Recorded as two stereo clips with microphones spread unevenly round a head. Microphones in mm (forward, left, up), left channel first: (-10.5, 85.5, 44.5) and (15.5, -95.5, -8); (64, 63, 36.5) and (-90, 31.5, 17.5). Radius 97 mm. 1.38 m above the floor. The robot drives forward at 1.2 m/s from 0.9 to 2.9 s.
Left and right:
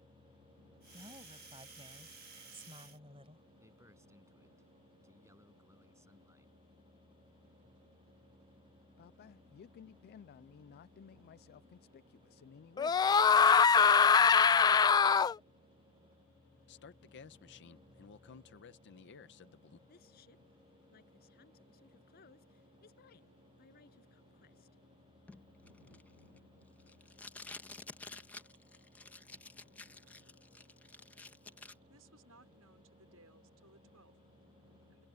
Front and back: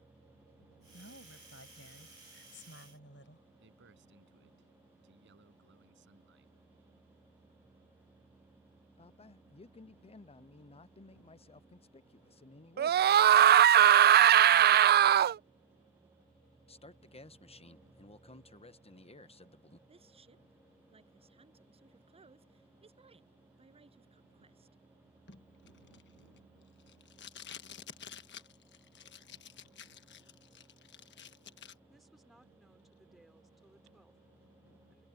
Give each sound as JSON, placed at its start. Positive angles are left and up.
{"t": 0.9, "sound": "a woman speaking", "azimuth_deg": -15}
{"t": 3.6, "sound": "a man speaking", "azimuth_deg": -160}
{"t": 9.0, "sound": "a man speaking", "azimuth_deg": 60}
{"t": 12.8, "sound": "a scream", "azimuth_deg": 170}
{"t": 16.7, "sound": "a man speaking", "azimuth_deg": 65}
{"t": 19.9, "sound": "a woman speaking", "azimuth_deg": 140}
{"t": 25.3, "sound": "tape being pulled", "azimuth_deg": 15}
{"t": 31.9, "sound": "a woman speaking", "azimuth_deg": -80}